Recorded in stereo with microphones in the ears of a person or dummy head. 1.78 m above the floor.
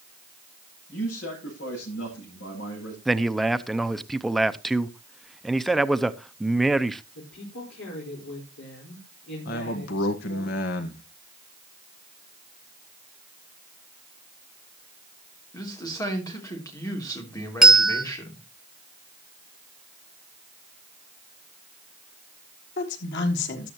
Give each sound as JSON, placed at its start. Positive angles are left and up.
{"t": 0.9, "sound": "a man speaking", "side_deg": 60, "distance_m": 9.5}
{"t": 3.0, "sound": "a man speaking", "side_deg": -5, "distance_m": 0.6}
{"t": 7.2, "sound": "a woman speaking", "side_deg": 75, "distance_m": 5.0}
{"t": 9.4, "sound": "a man speaking", "side_deg": 60, "distance_m": 1.6}
{"t": 15.5, "sound": "a man speaking", "side_deg": 15, "distance_m": 3.5}
{"t": 17.6, "sound": "a bell", "side_deg": 0, "distance_m": 0.7}
{"t": 22.8, "sound": "a woman speaking", "side_deg": 70, "distance_m": 3.5}